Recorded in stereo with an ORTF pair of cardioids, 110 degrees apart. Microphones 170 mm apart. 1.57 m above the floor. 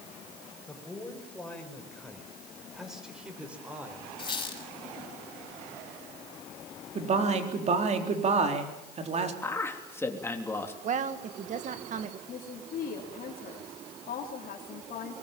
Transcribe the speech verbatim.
The boy flying the kite has to keep his eye on it. Goodbye, goodbye, goodbye. At last, ah, said Pangloss. Well, if he does not come, it will miss a real answer. Also has some fine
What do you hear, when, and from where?
0.7 s a man speaking: 10° left, 6.5 m; by 4.1 s 10° right, 5.5 m
4.2 s a squeak: 25° left, 5.5 m
7.0 s a man speaking: 40° right, 3.5 m
9.4 s a man speaking: 15° left, 3.5 m
10.8 s a woman speaking: 50° right, 2 m
12.3 s a woman speaking: 55° left, 3.5 m